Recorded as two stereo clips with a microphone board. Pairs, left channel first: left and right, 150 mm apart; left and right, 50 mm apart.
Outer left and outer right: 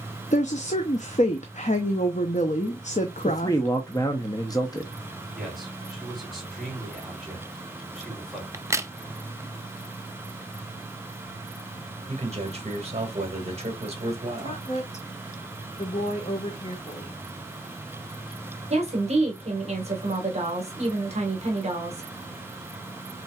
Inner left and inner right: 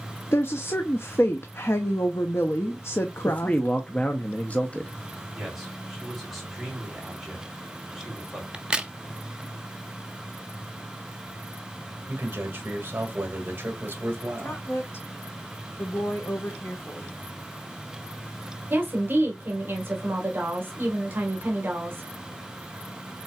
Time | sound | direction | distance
0.3 | a woman speaking | 50° left (ahead or behind) | 0.6 m
3.2 | a man speaking | 25° left (ahead or behind) | 0.7 m
5.3 | a man speaking | centre (ahead or behind) | 3.5 m
8.5 | a crack | 20° right (ahead or behind) | 0.5 m
12.1 | a man speaking | 45° right (ahead or behind) | 1.8 m
14.4 | a woman speaking | 45° left (ahead or behind) | 1.5 m
18.7 | a woman speaking | 45° right (ahead or behind) | 1.3 m